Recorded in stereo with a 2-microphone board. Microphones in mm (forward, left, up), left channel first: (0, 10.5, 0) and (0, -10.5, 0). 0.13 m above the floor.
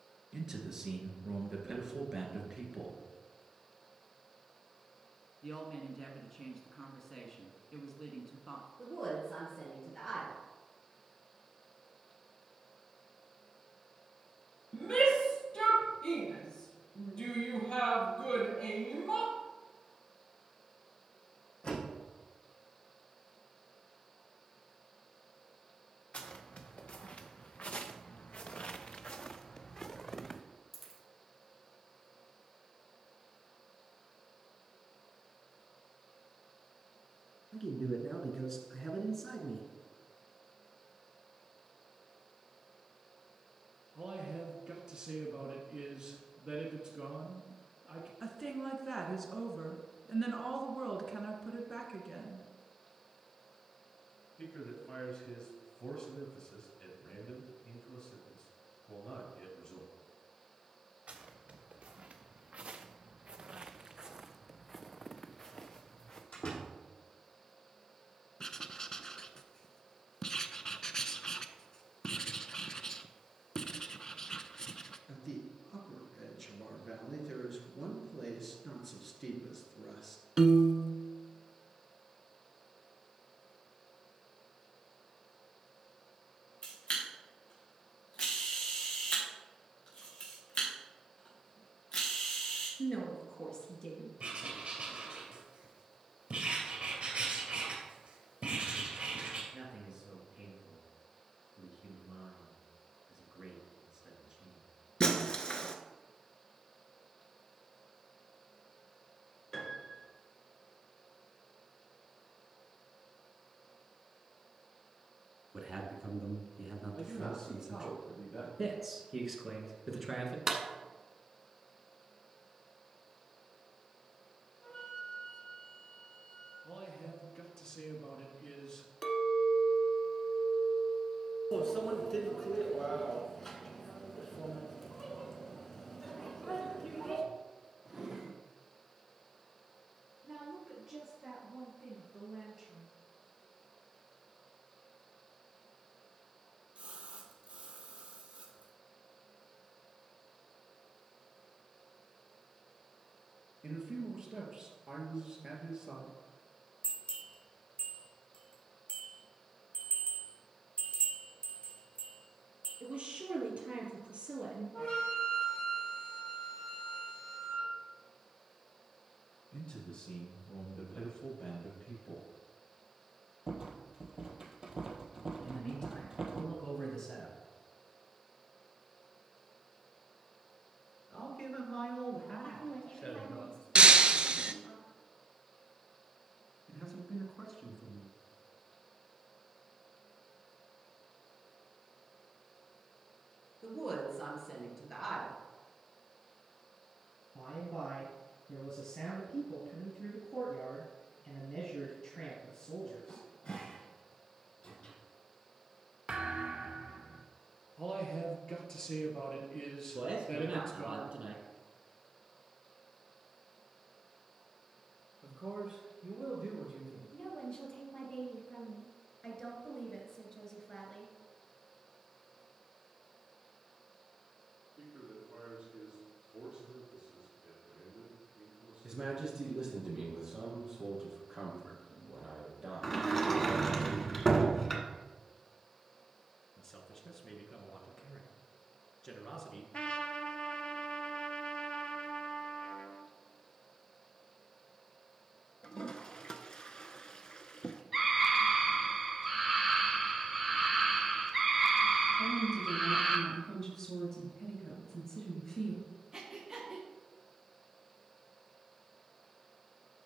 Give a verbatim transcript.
Into the scene roamed a pitiful band of people. The old man endeavored to change the conversation. It was leading to thought. The woods I'm sending to the island. Mister Enos, do you have good aim? I can do it now because I have it inside me. All I have got to say about it is that if it's gone, I can... A thing like that is over, and then all the world cannot put it back again. A speaker that fires his force of emphasis at random into a sentence will not get resolved. Not so steep as thrust. No, of course he didn't. Nothing is so painful to the human mind as a great and sudden change. What had become them, he had not the trust in central. Yes, he exclaimed, with a triumphant. All I have got to say about it is. Oh, someone didn't clear. Wow. Now look at just that one thing, the lantern. In a few steps, I was at his side. It was surely time for Priscilla and... Into the scene roamed a pitiful band of people. In the meantime, we'll look over the setup. I'll give him my old hat. Shut up. It hasn't been a question for me. The woods I'm sending to the island. By and by, there was a sound of people coming through the courtyard and a measured tramp of soldiers. All I have got to say about it is so that if it's gone tonight. Of course, you will do what you need. No one shall take my baby from me. I don't believe it, Sir Josie Flatley. Speaker that fires his force of emphasis at random. His Majesty listened to me with some sort of comfort in what I have done. Selfishness may become a want of caring. Generosity. Only did they not find a bunch of swords and petticoats and sit in the field.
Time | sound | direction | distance
0.3 | a man speaking | 20° right (ahead or behind) | 2 m
5.4 | a woman speaking | 20° left (ahead or behind) | 1.1 m
8.8 | a woman speaking | 20° left (ahead or behind) | 2.5 m
14.7 | a shout | 50° left (ahead or behind) | 3.5 m
21.6 | a door slam | 55° left (ahead or behind) | 4 m
26.1 | footsteps | 70° left (ahead or behind) | 1.9 m
30.7 | a dropped coin | 5° left (ahead or behind) | 2.5 m
37.5 | a man speaking | 20° left (ahead or behind) | 2 m
44.0 | a man speaking | 30° right (ahead or behind) | 1.4 m
48.2 | a woman speaking | 15° left (ahead or behind) | 1.6 m
54.4 | a man speaking | 50° left (ahead or behind) | 3 m
61.1 | footsteps | 90° right | 1.9 m
66.3 | a door slam | 75° left (ahead or behind) | 3.5 m
68.4 | writing | 35° left (ahead or behind) | 0.5 m
75.1 | a man speaking | 15° left (ahead or behind) | 1.9 m
80.4 | a piano | 25° right (ahead or behind) | 0.6 m
86.6 | a camera shutter | 65° left (ahead or behind) | 3 m
92.8 | a woman speaking | 50° left (ahead or behind) | 2 m
94.2 | writing | 60° right (ahead or behind) | 3 m
99.5 | a man speaking | 30° right (ahead or behind) | 2.5 m
105.0 | breaking glass | 45° left (ahead or behind) | 0.9 m
109.5 | a piano | 20° left (ahead or behind) | 1.9 m
115.5 | a man speaking | 25° right (ahead or behind) | 1.7 m
117.0 | a man speaking | 50° left (ahead or behind) | 4 m
118.6 | a man speaking | 5° right (ahead or behind) | 1.9 m
120.5 | a clap | 20° right (ahead or behind) | 1.4 m
124.6 | a flute | 60° left (ahead or behind) | 3.5 m
126.6 | a man speaking | 40° left (ahead or behind) | 1.8 m
129.0 | a clink | 25° left (ahead or behind) | 0.8 m
131.5 | a microwave | 25° left (ahead or behind) | 1.5 m
137.8 | a drawer | 20° right (ahead or behind) | 1.4 m
140.2 | a woman speaking | 20° right (ahead or behind) | 2.5 m
146.8 | a splash | 75° right (ahead or behind) | 1.6 m
153.6 | a man speaking | 30° right (ahead or behind) | 2.5 m
156.8 | a bell | 65° left (ahead or behind) | 2.5 m
162.8 | a woman speaking | 65° right (ahead or behind) | 3.5 m
164.7 | a flute | 75° left (ahead or behind) | 2.5 m
169.5 | a man speaking | 65° left (ahead or behind) | 4.5 m
173.5 | a rattle | 30° right (ahead or behind) | 1.4 m
175.4 | a man speaking | 45° left (ahead or behind) | 4.5 m
181.1 | a man speaking | 40° left (ahead or behind) | 2 m
182.4 | a woman speaking | 65° left (ahead or behind) | 4.5 m
183.8 | breaking glass | 55° right (ahead or behind) | 0.5 m
186.7 | a man speaking | 20° left (ahead or behind) | 1.7 m
193.6 | a woman speaking | 10° left (ahead or behind) | 2.5 m
197.3 | a man speaking | 40° left (ahead or behind) | 2 m
203.1 | a cupboard door | 60° left (ahead or behind) | 4.5 m
206.1 | a thud | 50° right (ahead or behind) | 1.9 m
207.8 | a man speaking | 35° left (ahead or behind) | 2.5 m
209.9 | a man speaking | 70° right (ahead or behind) | 2.5 m
215.2 | a man speaking | 25° right (ahead or behind) | 3.5 m
217.1 | a woman speaking | 60° left (ahead or behind) | 2.5 m
219.2 | a woman speaking | 30° left (ahead or behind) | 1.9 m
224.8 | a man speaking | 50° right (ahead or behind) | 4.5 m
228.8 | a man speaking | 20° right (ahead or behind) | 4 m
232.8 | a sliding door | 15° left (ahead or behind) | 1.4 m
236.6 | a man speaking | 25° left (ahead or behind) | 1.8 m
239.7 | a trumpet | 60° left (ahead or behind) | 0.7 m
245.6 | a toilet flushing | 45° left (ahead or behind) | 0.6 m
247.9 | a scream | 5° left (ahead or behind) | 1.7 m
252.2 | a woman speaking | 35° left (ahead or behind) | 2.5 m
256.1 | breathing | 25° right (ahead or behind) | 2.5 m